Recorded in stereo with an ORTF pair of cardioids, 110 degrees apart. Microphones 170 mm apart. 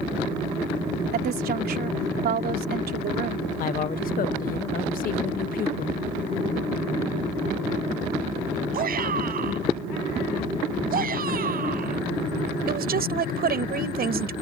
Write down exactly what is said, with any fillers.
At this juncture, Baldos entered the room. I've already spoken to him about receiving a new pupil. It was just like putting green things into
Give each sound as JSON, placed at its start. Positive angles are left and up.
{"t": 1.1, "sound": "a woman speaking", "azimuth_deg": -65}
{"t": 3.6, "sound": "a woman speaking", "azimuth_deg": 60}
{"t": 8.7, "sound": "a shout", "azimuth_deg": -60}
{"t": 12.7, "sound": "a woman speaking", "azimuth_deg": -65}